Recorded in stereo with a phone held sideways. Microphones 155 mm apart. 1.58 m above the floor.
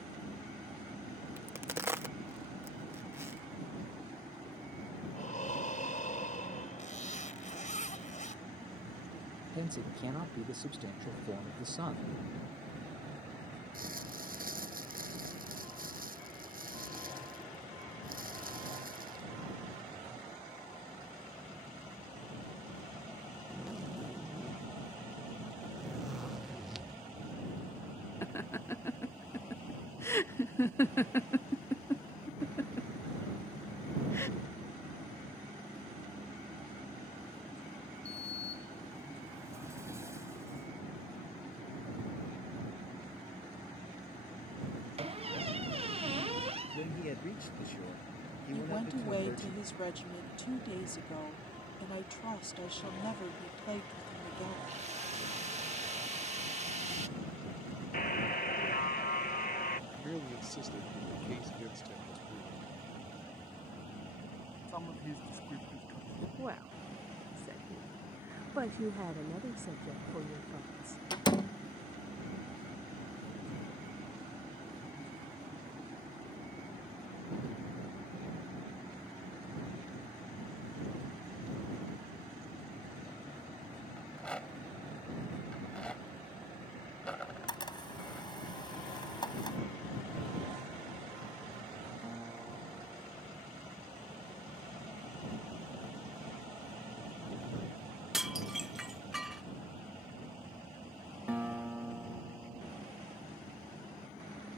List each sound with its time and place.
1.4 s a crack: 15° right (ahead or behind)
5.1 s breathing: 55° left (ahead or behind)
6.8 s a zipper: 55° left (ahead or behind)
9.5 s a man speaking: 30° right (ahead or behind)
13.7 s crumpling: 70° right (ahead or behind)
23.5 s a zipper: centre (ahead or behind)
28.2 s laughter: 15° left (ahead or behind)
38.0 s a sliding door: 20° right (ahead or behind)
45.0 s a squeak: 40° right (ahead or behind)
46.7 s a man speaking: 65° left (ahead or behind)
48.5 s a woman speaking: 35° left (ahead or behind)
54.7 s a drill: 50° right (ahead or behind)
57.9 s a buzzer: 75° left (ahead or behind)
59.9 s a man speaking: centre (ahead or behind)
64.7 s a man speaking: 15° left (ahead or behind)
66.4 s a woman speaking: 15° right (ahead or behind)
71.1 s a door slam: 30° left (ahead or behind)
84.0 s a rattle: 5° left (ahead or behind)
87.2 s a camera shutter: 30° left (ahead or behind)
92.0 s a guitar: 15° right (ahead or behind)
98.1 s dishes clattering: 5° right (ahead or behind)
101.3 s a guitar: 10° right (ahead or behind)